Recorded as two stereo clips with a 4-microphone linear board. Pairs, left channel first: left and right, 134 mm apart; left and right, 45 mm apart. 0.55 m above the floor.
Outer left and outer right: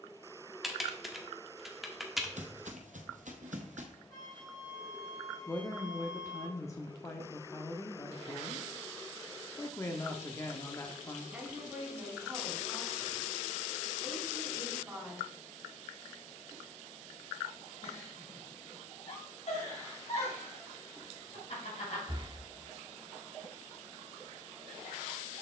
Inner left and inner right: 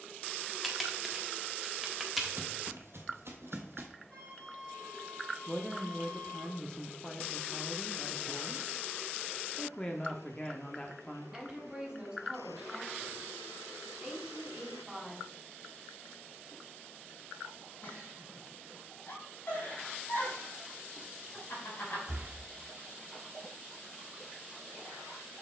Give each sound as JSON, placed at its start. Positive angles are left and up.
{"t": 0.6, "sound": "typing on a keyboard", "side_deg": 0, "distance_m": 1.2}
{"t": 2.4, "sound": "footsteps", "side_deg": -60, "distance_m": 1.2}
{"t": 4.1, "sound": "a flute", "side_deg": 30, "distance_m": 3.5}
{"t": 5.5, "sound": "a woman speaking", "side_deg": 20, "distance_m": 0.8}
{"t": 11.3, "sound": "a woman speaking", "side_deg": -10, "distance_m": 4.0}
{"t": 17.8, "sound": "a giggle", "side_deg": 50, "distance_m": 3.5}
{"t": 22.1, "sound": "breathing", "side_deg": -35, "distance_m": 0.6}